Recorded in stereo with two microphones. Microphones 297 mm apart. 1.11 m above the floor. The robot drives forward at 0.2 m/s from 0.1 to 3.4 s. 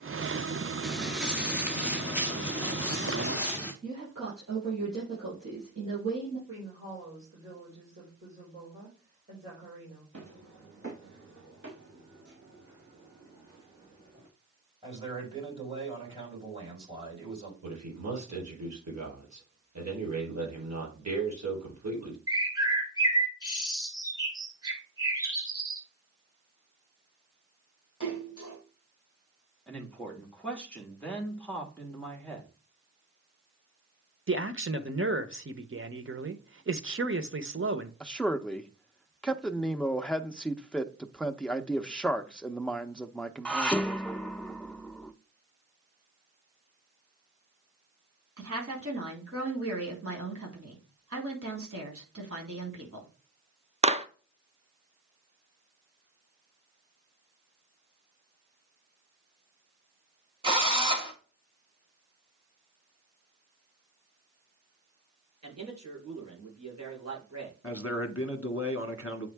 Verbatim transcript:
You have got over your difficulties in the way... Between hollows, the villages of Zubova and Zacharino. As there had been a delay on account of the landslide, it was up. But if he must introduce the gods, at any rate let him not dare so completely. An important question then popped into my head. The action of the nerves, he began eagerly, is curiously slow and... Assuredly, Captain Nemo hadn't seen fit to plant the idea of sharks in the minds of my companions. At half after nine, growing weary of my own company, I went downstairs to find the young people. An immature Ulleran would be a very light bread. As there had been a delay on account of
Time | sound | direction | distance
0.8 | footsteps | centre (ahead or behind) | 1.1 m
3.8 | a woman speaking | 60° right (ahead or behind) | 4.5 m
6.5 | a woman speaking | 30° right (ahead or behind) | 4.5 m
10.1 | footsteps | 50° right (ahead or behind) | 3 m
14.8 | a man speaking | 20° right (ahead or behind) | 4.5 m
17.6 | a man speaking | 60° right (ahead or behind) | 3.5 m
22.3 | a bird | 15° right (ahead or behind) | 1.7 m
28.0 | a splash | 50° right (ahead or behind) | 4.5 m
29.7 | a man speaking | 5° left (ahead or behind) | 1.8 m
34.3 | a man speaking | 45° right (ahead or behind) | 0.8 m
38.0 | a man speaking | 5° left (ahead or behind) | 0.7 m
43.5 | dishes clattering | 5° left (ahead or behind) | 0.6 m
48.4 | a woman speaking | 50° right (ahead or behind) | 3 m
53.8 | a clap | 20° right (ahead or behind) | 0.6 m
60.4 | a drill | 15° right (ahead or behind) | 1.9 m
65.4 | a man speaking | 60° right (ahead or behind) | 4.5 m
67.6 | a man speaking | 45° left (ahead or behind) | 1.3 m